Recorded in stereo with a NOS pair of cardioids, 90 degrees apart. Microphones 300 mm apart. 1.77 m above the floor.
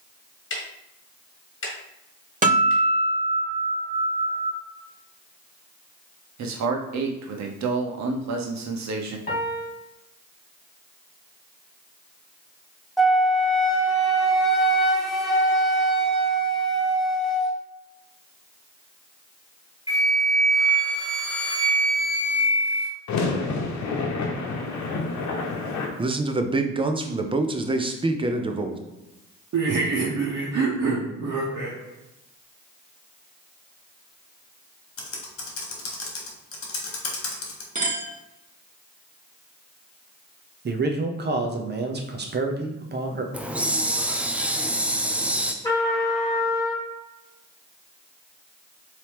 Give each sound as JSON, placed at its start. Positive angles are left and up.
{"t": 0.5, "sound": "ticking", "azimuth_deg": 40, "distance_m": 1.6}
{"t": 2.4, "sound": "a guitar", "azimuth_deg": -25, "distance_m": 2.5}
{"t": 6.4, "sound": "a man speaking", "azimuth_deg": -60, "distance_m": 1.1}
{"t": 9.3, "sound": "a piano", "azimuth_deg": 25, "distance_m": 2.0}
{"t": 13.0, "sound": "a flute", "azimuth_deg": 0, "distance_m": 1.1}
{"t": 19.9, "sound": "a flute", "azimuth_deg": 20, "distance_m": 2.5}
{"t": 23.1, "sound": "a crack", "azimuth_deg": 65, "distance_m": 1.0}
{"t": 26.0, "sound": "a man speaking", "azimuth_deg": -15, "distance_m": 0.7}
{"t": 29.5, "sound": "laughter", "azimuth_deg": -55, "distance_m": 1.2}
{"t": 35.0, "sound": "typing on a keyboard", "azimuth_deg": 45, "distance_m": 1.5}
{"t": 37.8, "sound": "a clink", "azimuth_deg": -25, "distance_m": 2.0}
{"t": 40.6, "sound": "a man speaking", "azimuth_deg": -35, "distance_m": 1.0}
{"t": 43.3, "sound": "a hiss", "azimuth_deg": -5, "distance_m": 0.5}
{"t": 45.6, "sound": "a trumpet", "azimuth_deg": 15, "distance_m": 2.0}